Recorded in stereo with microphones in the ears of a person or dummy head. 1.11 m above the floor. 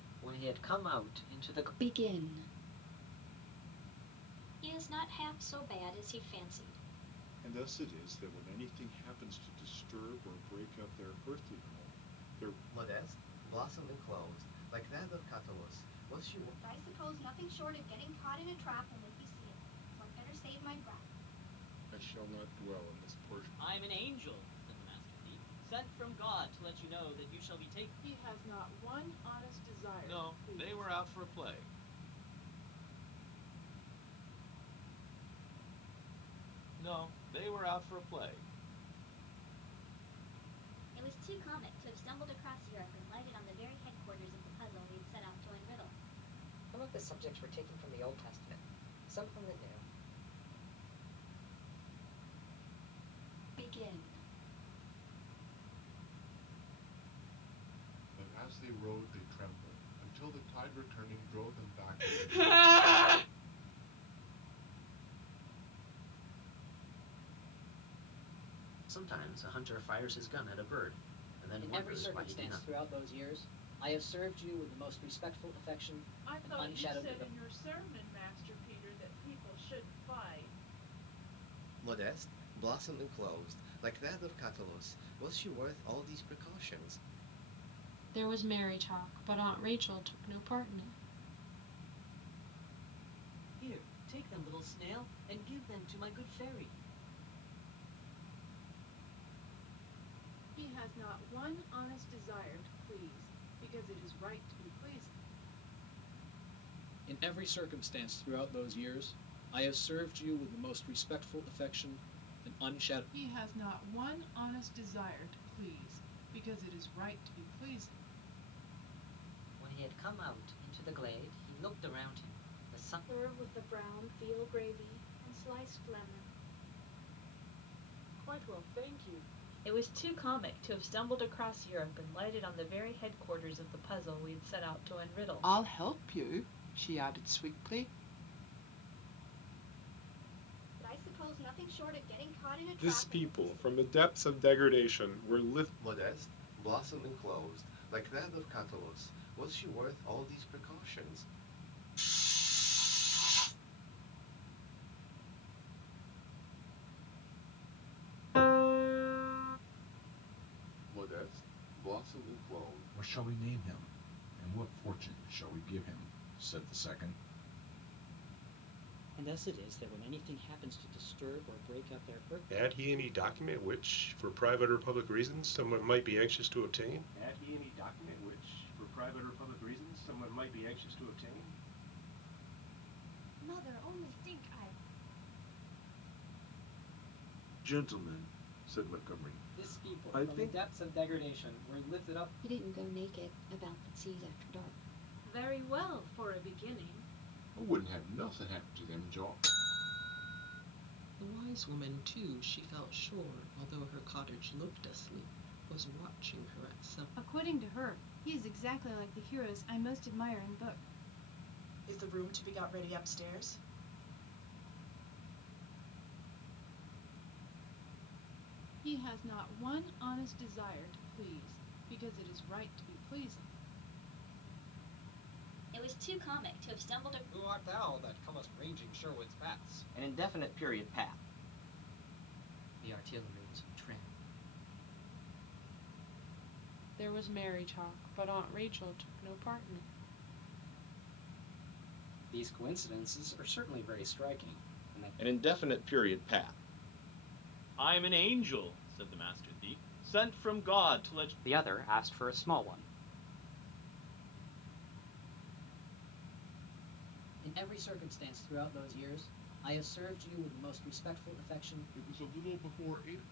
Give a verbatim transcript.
when he had come out into the... Begin. He is not half so bad as he fancied. And thus it is that when anything happens to disturb or break up their earthly home, their... Modeste, blossom enclosed, like that of Catullus, was she... I suppose nothing short of getting caught in a trap will make me see it, so I'd better save my breath. I shall not dwell in this portion. I am an angel, said the master thief, sent from God to let you know that you shall be taken. He has not one honest desire. No, they were out for a play. No, they were out for a play. It was too comic to have stumbled across Europe and lighted on the very headquarters of the puzzle he had set out to unriddle. Some of the subjects were taken from the Old Testament, some from the New. Begin. And as they rode, they trembled, until the tide returning drove them back. Sometimes a hunter fires his gun at a bird, and then in every circumstance throughout those years, I have served you with the most respectful affection. I and thought you said in your sermon, Master Peter, that people shouldn't fight. Modeste, blossom enclosed, like that of Catullus, was she worth all these precautions? There was merry talk, but Aunt Rachel took no part in it. Here, take them, little snail, and give them to my good fairy. He has not one honest desire to please, because it is right to be pleasing. In every circumstance throughout those years, I have served you with the most respectful affection and unshadowed... He has not one honest desire to please, because it is right to be pleasing. When he had come out into the glade, he looked around him. The sun... Serve with the brown veal gravy and sliced lemon. Quite well, thank you. It was too comic to have stumbled across Europe and lighted on the very headquarters of the puzzle we had set out to unriddle. I'll help you, she added sweetly. But I suppose nothing short of getting caught in a trap... This people, from the depths of degradation, were lift... Modeste, blossom enclosed, like that of Catullus, was she worth all these precautions? Modeste, blossom enclosed. What shall we name him, and what fortune shall we give him? Said the second. And thus it is that when anything happens to disturb or break up their earth... Had he any document which, for private or public reasons, someone might be anxious to obtain? Had he any document which, for private or public reasons, someone might be anxious to obtain? Mother, only think I... Gentlemen, said Montgomery, this people, I from think... the depths of degradation, were lifted up... He didn't go naked about the seas after dark. Very well, for a beginning. I wouldn't have nothing happen to them, John. The wise woman, too, she felt sure, although her cottage looked asleep, was watching her at some... According to her, he is exactly like the heroes I most admire in book. Is the room to be got ready upstairs? He has not one honest desire to please, because it is right to be pleasing. It was too comic to have stumbled... Who art thou that comest ranging Sherwood's paths? An indefinite period path. The artillery was in trim. There was merry talk, but Aunt Rachel took no part in it. These coincidences are certainly very striking. And that... An indefinite period path. I am an angel, said the master thief, sent from God to let... The other asked for a small one. In every circumstance throughout those years, I have served you with the most respectful affection. It was a little before eight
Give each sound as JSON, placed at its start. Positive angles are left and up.
{"t": 0.2, "sound": "a man speaking", "side_deg": 25, "distance_m": 3.0}
{"t": 1.8, "sound": "a woman speaking", "side_deg": -35, "distance_m": 0.5}
{"t": 4.6, "sound": "a woman speaking", "side_deg": 10, "distance_m": 2.0}
{"t": 7.4, "sound": "a man speaking", "side_deg": 5, "distance_m": 1.3}
{"t": 12.7, "sound": "a man speaking", "side_deg": 60, "distance_m": 2.0}
{"t": 16.6, "sound": "a woman speaking", "side_deg": 35, "distance_m": 3.5}
{"t": 21.9, "sound": "a man speaking", "side_deg": -40, "distance_m": 1.3}
{"t": 23.6, "sound": "a man speaking", "side_deg": 45, "distance_m": 1.5}
{"t": 28.0, "sound": "a woman speaking", "side_deg": 50, "distance_m": 2.5}
{"t": 30.0, "sound": "a man speaking", "side_deg": 0, "distance_m": 0.7}
{"t": 36.8, "sound": "a man speaking", "side_deg": 15, "distance_m": 0.7}
{"t": 41.0, "sound": "a woman speaking", "side_deg": 25, "distance_m": 2.5}
{"t": 46.7, "sound": "a man speaking", "side_deg": 40, "distance_m": 3.0}
{"t": 53.6, "sound": "a woman speaking", "side_deg": 30, "distance_m": 3.5}
{"t": 58.2, "sound": "a man speaking", "side_deg": 45, "distance_m": 3.5}
{"t": 62.0, "sound": "a gasp", "side_deg": -10, "distance_m": 1.6}
{"t": 68.9, "sound": "a man speaking", "side_deg": 65, "distance_m": 1.8}
{"t": 71.6, "sound": "a man speaking", "side_deg": 40, "distance_m": 3.0}
{"t": 76.2, "sound": "a woman speaking", "side_deg": 40, "distance_m": 2.0}
{"t": 81.8, "sound": "a man speaking", "side_deg": -40, "distance_m": 0.7}
{"t": 88.1, "sound": "a woman speaking", "side_deg": -35, "distance_m": 1.8}
{"t": 93.6, "sound": "a man speaking", "side_deg": 45, "distance_m": 3.5}
{"t": 100.5, "sound": "a woman speaking", "side_deg": 45, "distance_m": 3.0}
{"t": 107.1, "sound": "a man speaking", "side_deg": 40, "distance_m": 0.9}
{"t": 113.1, "sound": "a woman speaking", "side_deg": -45, "distance_m": 1.1}
{"t": 119.6, "sound": "a man speaking", "side_deg": 70, "distance_m": 1.7}
{"t": 123.1, "sound": "a woman speaking", "side_deg": 45, "distance_m": 2.5}
{"t": 128.2, "sound": "a woman speaking", "side_deg": -15, "distance_m": 1.6}
{"t": 129.7, "sound": "a woman speaking", "side_deg": 15, "distance_m": 1.6}
{"t": 135.4, "sound": "a woman speaking", "side_deg": 10, "distance_m": 0.8}
{"t": 140.8, "sound": "a woman speaking", "side_deg": 40, "distance_m": 2.5}
{"t": 142.8, "sound": "a man speaking", "side_deg": 70, "distance_m": 0.8}
{"t": 145.8, "sound": "a man speaking", "side_deg": 55, "distance_m": 2.5}
{"t": 152.0, "sound": "a hiss", "side_deg": 55, "distance_m": 2.0}
{"t": 158.3, "sound": "a piano", "side_deg": 70, "distance_m": 1.7}
{"t": 160.9, "sound": "a man speaking", "side_deg": 35, "distance_m": 2.5}
{"t": 162.9, "sound": "a man speaking", "side_deg": 60, "distance_m": 2.0}
{"t": 169.2, "sound": "a man speaking", "side_deg": -20, "distance_m": 0.6}
{"t": 172.5, "sound": "a man speaking", "side_deg": -45, "distance_m": 0.6}
{"t": 177.1, "sound": "a man speaking", "side_deg": 25, "distance_m": 2.0}
{"t": 183.4, "sound": "a woman speaking", "side_deg": -45, "distance_m": 1.1}
{"t": 187.7, "sound": "a man speaking", "side_deg": 70, "distance_m": 1.3}
{"t": 189.6, "sound": "a man speaking", "side_deg": 60, "distance_m": 1.5}
{"t": 192.4, "sound": "a woman speaking", "side_deg": 5, "distance_m": 1.3}
{"t": 195.2, "sound": "a woman speaking", "side_deg": 25, "distance_m": 2.5}
{"t": 197.6, "sound": "a man speaking", "side_deg": -15, "distance_m": 1.5}
{"t": 199.4, "sound": "a buzzer", "side_deg": 45, "distance_m": 3.0}
{"t": 201.2, "sound": "a woman speaking", "side_deg": -55, "distance_m": 1.1}
{"t": 207.2, "sound": "a woman speaking", "side_deg": 80, "distance_m": 1.5}
{"t": 211.9, "sound": "a woman speaking", "side_deg": -15, "distance_m": 1.9}
{"t": 218.8, "sound": "a woman speaking", "side_deg": 30, "distance_m": 1.1}
{"t": 225.7, "sound": "a woman speaking", "side_deg": -35, "distance_m": 1.6}
{"t": 227.3, "sound": "a man speaking", "side_deg": 75, "distance_m": 1.6}
{"t": 229.9, "sound": "a man speaking", "side_deg": 10, "distance_m": 1.4}
{"t": 232.8, "sound": "a man speaking", "side_deg": 65, "distance_m": 1.9}
{"t": 237.0, "sound": "a woman speaking", "side_deg": 40, "distance_m": 0.7}
{"t": 242.3, "sound": "a man speaking", "side_deg": 55, "distance_m": 1.8}
{"t": 245.2, "sound": "a man speaking", "side_deg": 35, "distance_m": 0.8}
{"t": 247.8, "sound": "a man speaking", "side_deg": 15, "distance_m": 0.8}
{"t": 251.4, "sound": "a man speaking", "side_deg": 15, "distance_m": 0.6}
{"t": 257.4, "sound": "a man speaking", "side_deg": 75, "distance_m": 1.7}
{"t": 261.9, "sound": "a man speaking", "side_deg": 35, "distance_m": 0.7}